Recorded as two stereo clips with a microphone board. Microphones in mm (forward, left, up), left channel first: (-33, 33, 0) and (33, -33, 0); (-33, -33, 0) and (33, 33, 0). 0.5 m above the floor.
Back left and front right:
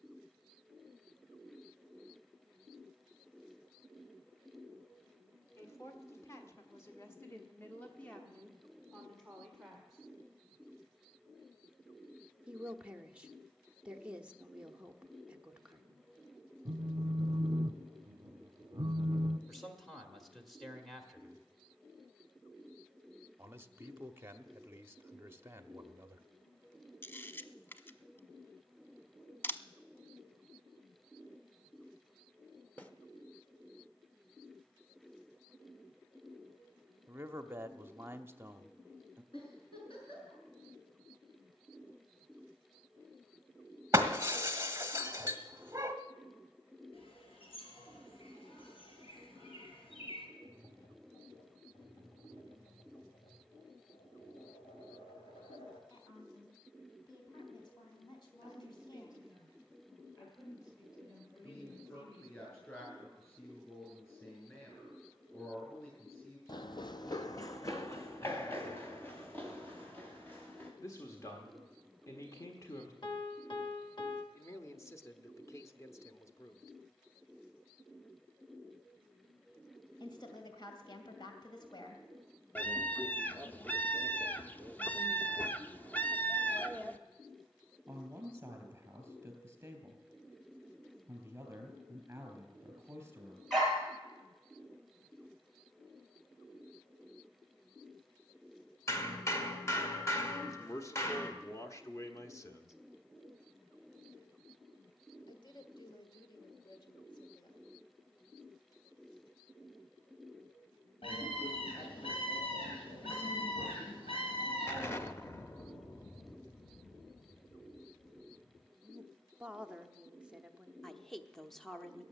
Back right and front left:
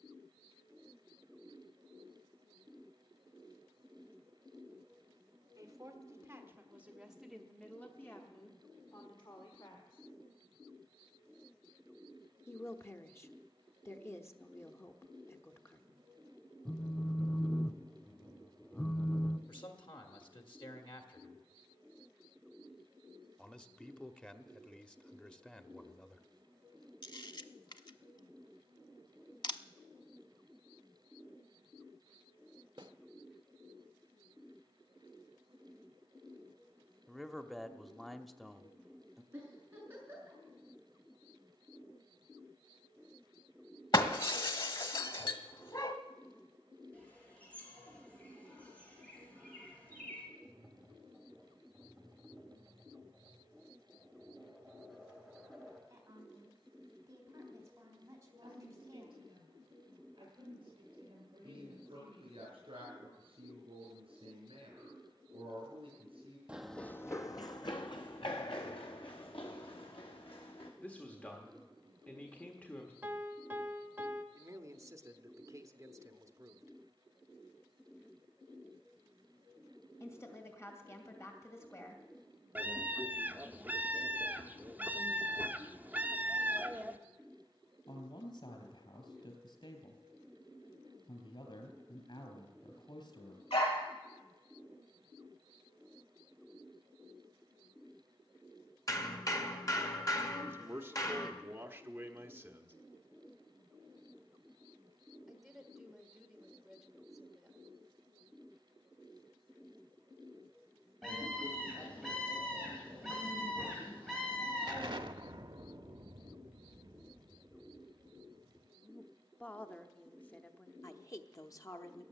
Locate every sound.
5.6 s a woman speaking: 85° left, 1.9 m; by 10.1 s 130° right, 2 m
12.5 s a woman speaking: 115° right, 0.8 m
16.6 s a phone buzzing: 65° right, 0.6 m
19.5 s a man speaking: 135° right, 1.8 m
23.4 s a man speaking: 70° right, 0.7 m
27.0 s a camera shutter: 160° right, 0.5 m
32.8 s a snare drum: 65° left, 0.9 m
37.1 s a man speaking: 50° right, 0.8 m
39.3 s a giggle: 115° left, 6.5 m
43.9 s breaking glass: 105° right, 1.4 m
46.9 s a bird: 150° left, 5 m
50.4 s tapping: 135° left, 3 m
55.9 s a woman speaking: 100° left, 3.5 m
58.4 s a woman speaking: 85° left, 9.5 m
61.4 s a man speaking: 70° left, 10 m
66.5 s running footsteps: 120° left, 0.7 m; by 70.7 s 155° right, 4.5 m
70.8 s a man speaking: 160° left, 1.3 m
73.0 s a piano: 115° left, 1.2 m
74.3 s a man speaking: 90° left, 1.0 m
80.0 s a woman speaking: 165° left, 2 m
82.5 s a scream: 95° left, 0.8 m
87.9 s a man speaking: 110° right, 3 m
93.5 s a dog barking: 135° right, 4.5 m
98.9 s hammering: 175° right, 1.6 m
100.3 s a man speaking: 100° left, 1.2 m
105.3 s a woman speaking: 130° left, 1.8 m
111.0 s a scream: 135° left, 3 m
114.7 s an explosion: 75° left, 0.7 m
118.8 s a woman speaking: 100° right, 0.7 m
120.8 s a woman speaking: 145° right, 0.9 m